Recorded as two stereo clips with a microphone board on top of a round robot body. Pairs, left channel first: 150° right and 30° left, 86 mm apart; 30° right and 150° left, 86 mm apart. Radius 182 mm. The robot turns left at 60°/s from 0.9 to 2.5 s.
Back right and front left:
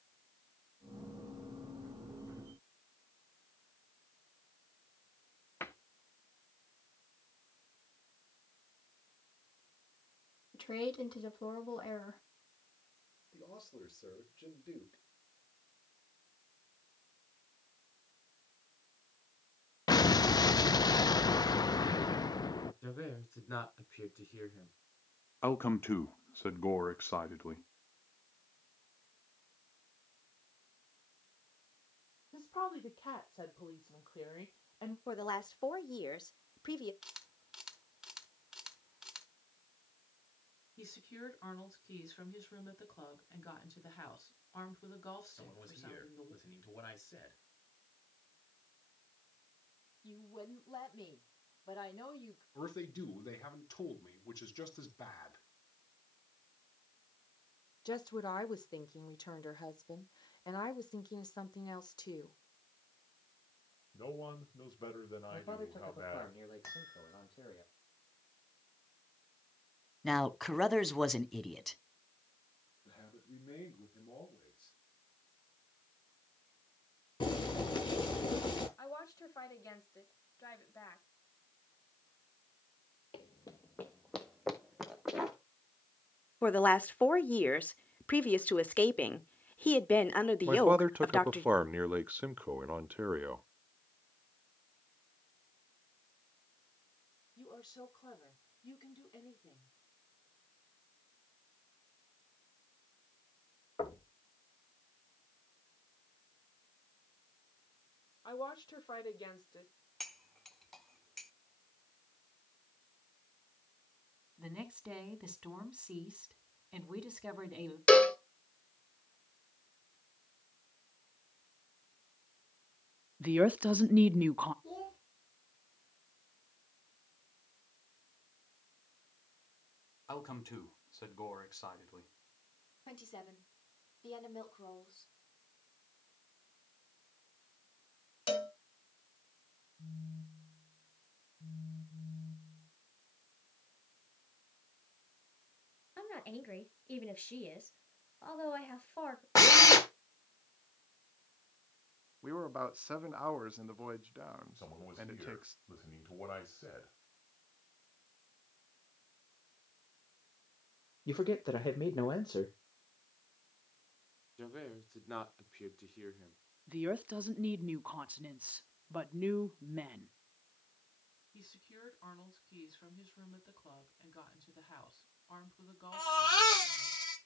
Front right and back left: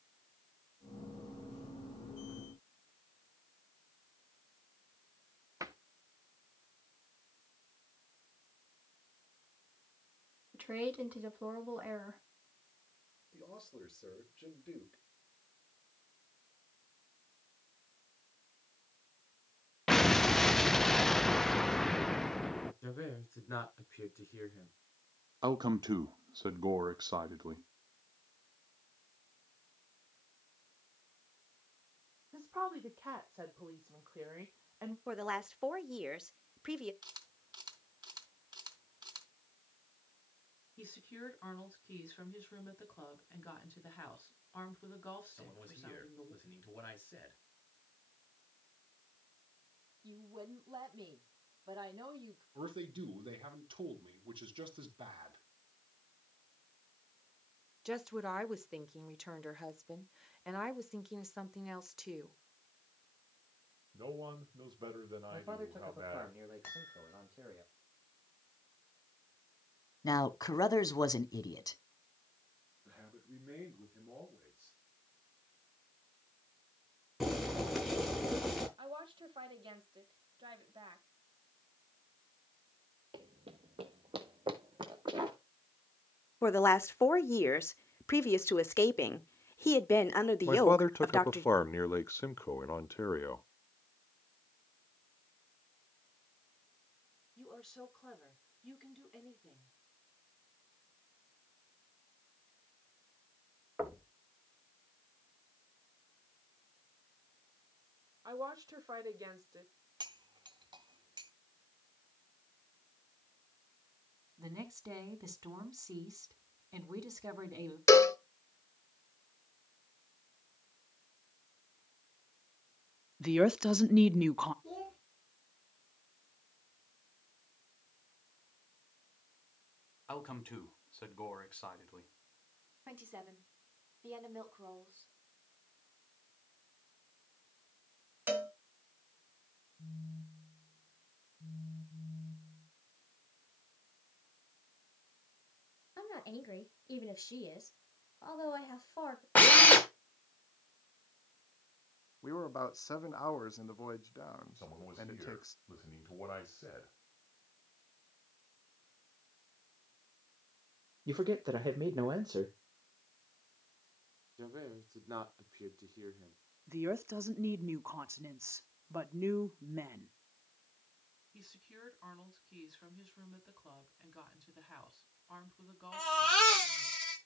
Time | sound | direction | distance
5.6 | a cupboard door | 165° left | 1.7 m
10.5 | a woman speaking | 140° right | 5 m
13.3 | a man speaking | 115° right | 9.5 m
19.9 | an explosion | 115° right | 0.6 m
22.8 | a man speaking | 90° right | 8.5 m
25.4 | a man speaking | 155° left | 1.1 m
32.3 | a woman speaking | 145° right | 2.5 m
35.1 | a woman speaking | 130° right | 1.7 m
37.0 | a camera shutter | 115° left | 3 m
40.8 | a woman speaking | 95° right | 7 m
45.3 | a man speaking | 95° right | 6.5 m
50.0 | a woman speaking | 175° right | 3.5 m
52.5 | a man speaking | 165° left | 4.5 m
57.9 | a woman speaking | 125° right | 2.0 m
63.9 | a man speaking | straight behind | 2.5 m
65.3 | a man speaking | 140° right | 3.5 m
66.6 | a chime | 95° right | 6 m
70.0 | a man speaking | 65° right | 1.5 m
72.8 | a man speaking | 130° right | 5.5 m
77.2 | boiling | 120° right | 8.5 m
78.8 | a woman speaking | 165° left | 4.5 m
83.1 | running footsteps | 170° right | 0.7 m
86.4 | a woman speaking | 85° right | 1.3 m
90.5 | a man speaking | 25° right | 0.9 m
97.4 | a woman speaking | 115° right | 7.5 m
103.8 | knocking | 145° right | 3.5 m
108.2 | a woman speaking | 170° right | 3 m
110.0 | cutlery clinking | 125° left | 1.3 m
114.4 | a woman speaking | 110° left | 3 m
117.9 | a cowbell | 75° right | 1.5 m
123.2 | a woman speaking | 75° left | 0.9 m
124.6 | a child speaking | 120° right | 8 m
130.1 | a man speaking | 105° right | 4 m
132.9 | a woman speaking | 140° right | 5.5 m
138.3 | a cowbell | 145° right | 2.5 m
139.8 | a phone buzzing | 85° right | 0.9 m
146.0 | a woman speaking | 80° right | 3.5 m
149.3 | a drill | 100° right | 3 m
152.2 | a man speaking | 35° right | 1.3 m
154.6 | a man speaking | 90° right | 3 m
161.1 | a man speaking | 175° right | 1.6 m
164.4 | a man speaking | 125° left | 2 m
166.7 | a woman speaking | 100° left | 1.1 m
171.3 | a woman speaking | 125° right | 8 m
175.9 | a baby crying | 110° right | 8.5 m